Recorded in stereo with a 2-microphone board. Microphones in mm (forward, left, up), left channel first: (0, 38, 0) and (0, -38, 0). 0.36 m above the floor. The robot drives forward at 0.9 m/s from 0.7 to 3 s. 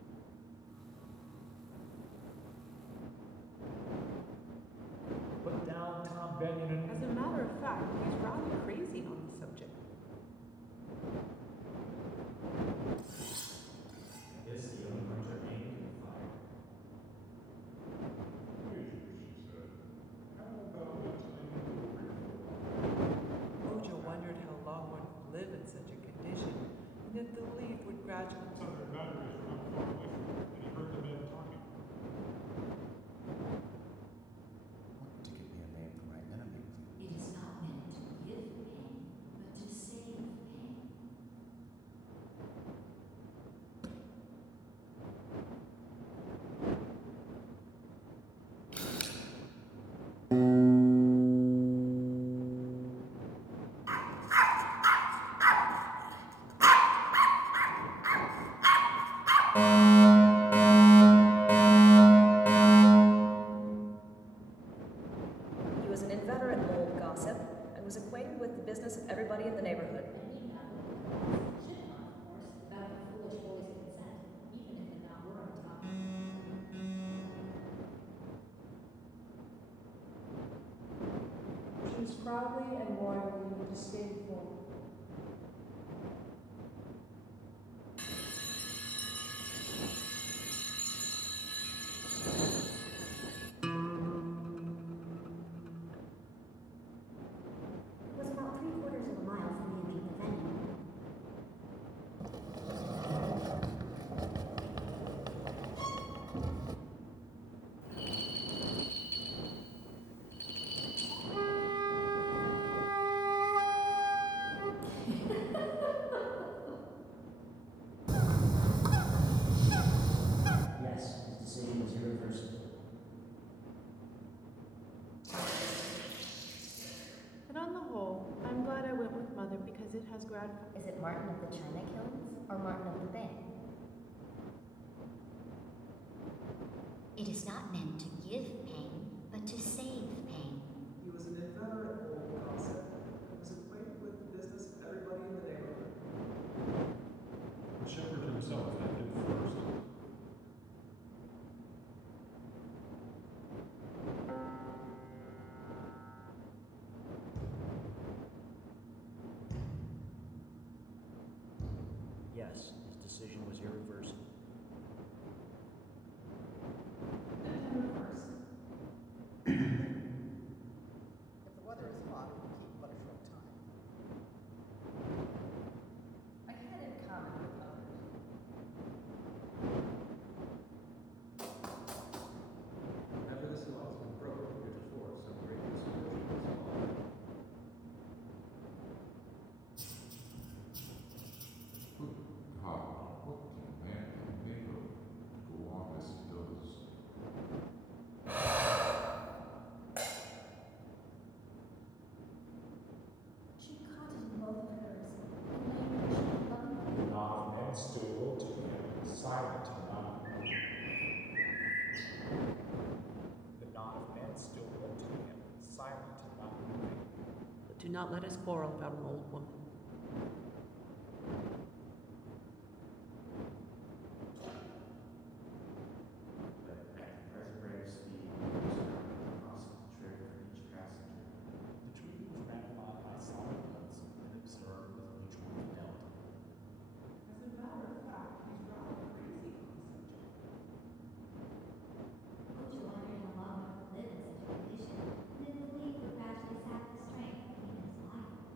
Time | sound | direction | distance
5.4 | a man speaking | 35° right (ahead or behind) | 1.4 m
6.9 | a woman speaking | 20° left (ahead or behind) | 1.0 m
13.0 | cutlery clinking | 75° right (ahead or behind) | 6.5 m
14.3 | a man speaking | 30° right (ahead or behind) | 5 m
18.6 | a man speaking | 40° right (ahead or behind) | 5 m
23.7 | a woman speaking | 30° right (ahead or behind) | 1.5 m
28.6 | a man speaking | 20° left (ahead or behind) | 3.5 m
35.0 | a man speaking | 50° right (ahead or behind) | 1.8 m
37.0 | a woman speaking | 30° right (ahead or behind) | 5 m
43.8 | a thud | 55° right (ahead or behind) | 1.4 m
48.7 | a camera shutter | 20° left (ahead or behind) | 2.5 m
50.3 | a guitar | 45° right (ahead or behind) | 1.5 m
53.9 | a dog barking | 45° right (ahead or behind) | 1.1 m
59.5 | a fire alarm | 25° left (ahead or behind) | 2.5 m
65.8 | a woman speaking | centre (ahead or behind) | 1.8 m
70.1 | a woman speaking | 60° right (ahead or behind) | 6.5 m
75.8 | an alarm | 25° right (ahead or behind) | 6 m
81.8 | a woman speaking | 35° left (ahead or behind) | 1.6 m
88.0 | a bell | 20° left (ahead or behind) | 0.5 m
93.6 | a guitar | 10° right (ahead or behind) | 0.8 m
98.1 | a woman speaking | 35° right (ahead or behind) | 1.6 m
102.2 | a sliding door | 55° right (ahead or behind) | 0.6 m
105.8 | a violin | 70° left (ahead or behind) | 1.7 m
107.8 | a rattle | 30° left (ahead or behind) | 2.5 m
111.3 | a flute | 70° right (ahead or behind) | 0.5 m
114.8 | a giggle | 25° left (ahead or behind) | 4.5 m
118.1 | a bird | 80° right | 0.6 m
120.8 | a man speaking | 35° right (ahead or behind) | 4.5 m
125.2 | a crack | 45° left (ahead or behind) | 7.5 m
127.5 | a woman speaking | 20° left (ahead or behind) | 0.9 m
130.8 | a woman speaking | 20° left (ahead or behind) | 1.5 m
137.2 | a woman speaking | 15° left (ahead or behind) | 1.6 m
141.0 | a woman speaking | 45° right (ahead or behind) | 4 m
147.8 | a man speaking | 35° right (ahead or behind) | 2.0 m
154.3 | a piano | centre (ahead or behind) | 0.8 m
157.3 | a thud | 50° left (ahead or behind) | 4.5 m
162.3 | a man speaking | 25° right (ahead or behind) | 0.9 m
167.4 | a woman speaking | 45° right (ahead or behind) | 6 m
169.4 | throat clearing | 45° left (ahead or behind) | 3 m
171.4 | a man speaking | 45° left (ahead or behind) | 1.6 m
176.5 | a man speaking | 55° right (ahead or behind) | 3 m
181.4 | running footsteps | 15° right (ahead or behind) | 2.5 m
183.2 | a man speaking | 40° left (ahead or behind) | 4 m
189.8 | writing | 75° right (ahead or behind) | 3 m
192.0 | a man speaking | 60° left (ahead or behind) | 3 m
198.3 | breathing | 25° right (ahead or behind) | 1.0 m
200.0 | breaking glass | 25° right (ahead or behind) | 5.5 m
203.6 | a woman speaking | 70° left (ahead or behind) | 3 m
206.9 | a man speaking | 80° right | 4.5 m
210.2 | a bird | 40° right (ahead or behind) | 3 m
213.6 | a man speaking | 30° left (ahead or behind) | 1.8 m
217.7 | a woman speaking | 20° right (ahead or behind) | 0.8 m
224.3 | a microwave | 80° right | 6 m
226.6 | a man speaking | 10° left (ahead or behind) | 4 m
231.8 | a man speaking | 60° right (ahead or behind) | 3 m
237.3 | a woman speaking | 70° right (ahead or behind) | 6 m
242.6 | a woman speaking | 40° left (ahead or behind) | 3.5 m